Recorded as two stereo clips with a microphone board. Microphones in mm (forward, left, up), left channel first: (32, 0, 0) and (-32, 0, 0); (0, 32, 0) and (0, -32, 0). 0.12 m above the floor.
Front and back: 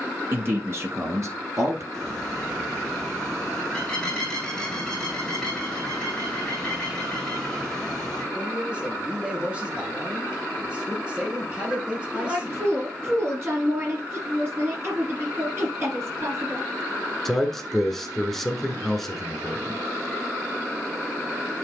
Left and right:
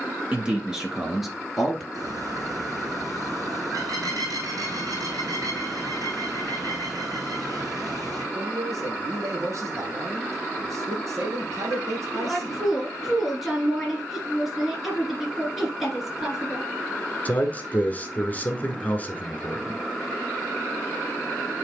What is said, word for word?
Indeed, Mister Collins, all... You are cruel, cruel, John Moore, and I hate you worse than I ever did before, if that is possible. Besides this, there is something else of importance.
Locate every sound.
0.3 s a man speaking: 150° right, 1.9 m; by 1.8 s 175° left, 2.5 m
1.9 s a bird: 80° right, 2.0 m
8.3 s a man speaking: 105° right, 2.5 m
12.1 s a woman speaking: 175° right, 1.9 m
17.2 s a man speaking: 80° left, 1.2 m